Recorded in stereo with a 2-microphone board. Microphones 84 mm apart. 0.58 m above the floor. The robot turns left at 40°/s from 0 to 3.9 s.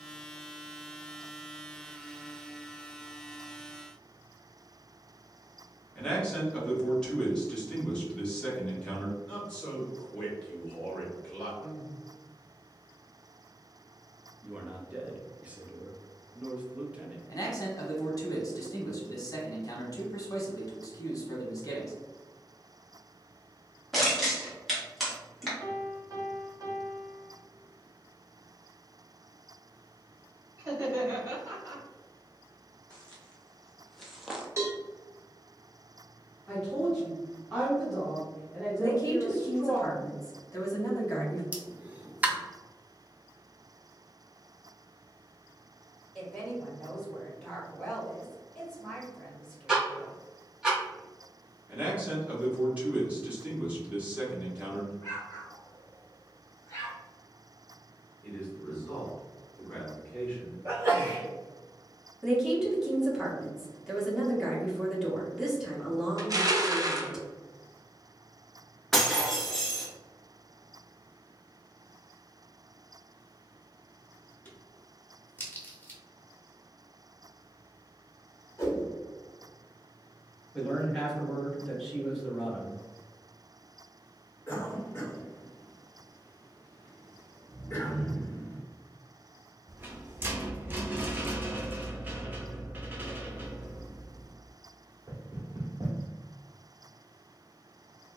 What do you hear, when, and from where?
6.0 s a man speaking: 10° left (ahead or behind), 1.3 m
9.2 s a man speaking: 10° left (ahead or behind), 1.7 m
14.4 s a man speaking: 15° right (ahead or behind), 0.6 m
17.3 s a man speaking: 45° left (ahead or behind), 1.1 m
23.9 s crushing: centre (ahead or behind), 1.4 m
25.6 s a piano: 40° right (ahead or behind), 0.9 m
30.6 s laughter: 30° right (ahead or behind), 1.4 m
32.9 s footsteps: 10° left (ahead or behind), 1.3 m; by 34.5 s 5° right (ahead or behind), 0.6 m
34.6 s a cowbell: 35° right (ahead or behind), 0.9 m
36.5 s a woman speaking: centre (ahead or behind), 1.2 m
38.8 s a woman speaking: 45° left (ahead or behind), 0.9 m
41.5 s a pop: 20° right (ahead or behind), 0.5 m
46.1 s a woman speaking: 5° left (ahead or behind), 1.7 m
49.7 s ticking: 10° right (ahead or behind), 1.5 m
51.7 s a man speaking: 20° right (ahead or behind), 1.4 m
55.0 s an explosion: 25° left (ahead or behind), 1.5 m
58.2 s a man speaking: 15° left (ahead or behind), 1.1 m
60.6 s a sneeze: 35° right (ahead or behind), 1.8 m
62.2 s a woman speaking: 5° right (ahead or behind), 1.3 m
66.2 s crushing: 50° right (ahead or behind), 0.5 m
68.9 s breaking glass: 5° left (ahead or behind), 1.0 m
74.5 s a crack: 20° left (ahead or behind), 0.8 m
78.6 s a whoosh: 35° left (ahead or behind), 1.5 m
80.5 s a man speaking: centre (ahead or behind), 1.9 m
84.5 s a cough: 30° left (ahead or behind), 1.4 m
89.7 s a rattle: 25° right (ahead or behind), 0.6 m
95.1 s knocking: 40° right (ahead or behind), 0.9 m